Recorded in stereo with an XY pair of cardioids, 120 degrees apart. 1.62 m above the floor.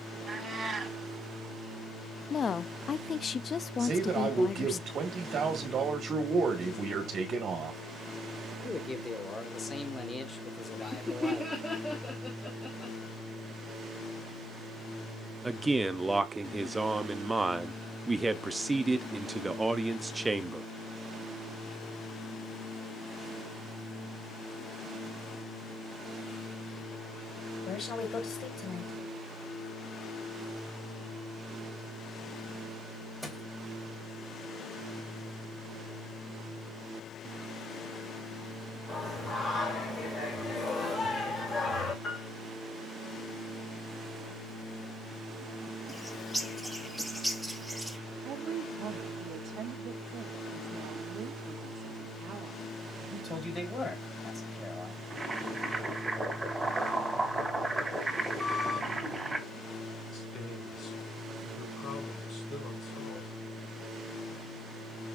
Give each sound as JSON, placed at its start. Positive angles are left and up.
{"t": 0.3, "sound": "a cat meowing", "azimuth_deg": -35, "distance_m": 2.5}
{"t": 2.3, "sound": "a woman speaking", "azimuth_deg": 35, "distance_m": 0.5}
{"t": 3.8, "sound": "a man speaking", "azimuth_deg": -45, "distance_m": 2.0}
{"t": 8.6, "sound": "a man speaking", "azimuth_deg": 25, "distance_m": 1.6}
{"t": 10.8, "sound": "laughter", "azimuth_deg": 15, "distance_m": 1.6}
{"t": 15.4, "sound": "a man speaking", "azimuth_deg": -15, "distance_m": 0.5}
{"t": 27.6, "sound": "a woman speaking", "azimuth_deg": 45, "distance_m": 5.5}
{"t": 33.2, "sound": "a thud", "azimuth_deg": 5, "distance_m": 3.5}
{"t": 38.9, "sound": "singing", "azimuth_deg": 30, "distance_m": 4.0}
{"t": 42.0, "sound": "a piano", "azimuth_deg": 50, "distance_m": 4.0}
{"t": 45.9, "sound": "a bird", "azimuth_deg": -5, "distance_m": 1.2}
{"t": 48.2, "sound": "a woman speaking", "azimuth_deg": -60, "distance_m": 0.9}
{"t": 53.1, "sound": "a man speaking", "azimuth_deg": 20, "distance_m": 4.0}
{"t": 55.1, "sound": "boiling", "azimuth_deg": -10, "distance_m": 3.5}
{"t": 58.4, "sound": "a squeak", "azimuth_deg": 20, "distance_m": 1.8}
{"t": 60.1, "sound": "a man speaking", "azimuth_deg": 45, "distance_m": 5.5}